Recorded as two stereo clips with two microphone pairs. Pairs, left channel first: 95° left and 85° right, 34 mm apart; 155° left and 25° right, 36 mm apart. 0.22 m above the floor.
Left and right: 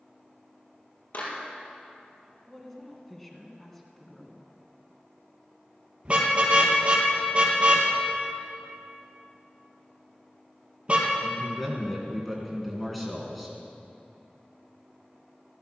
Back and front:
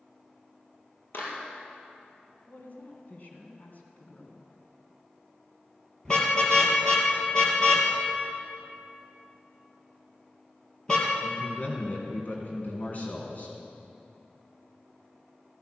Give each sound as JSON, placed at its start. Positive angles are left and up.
{"t": 1.1, "sound": "a clap", "azimuth_deg": 130, "distance_m": 3.5}
{"t": 2.5, "sound": "a woman speaking", "azimuth_deg": 175, "distance_m": 2.5}
{"t": 6.0, "sound": "a car horn", "azimuth_deg": -135, "distance_m": 3.0}
{"t": 11.2, "sound": "a man speaking", "azimuth_deg": -175, "distance_m": 2.0}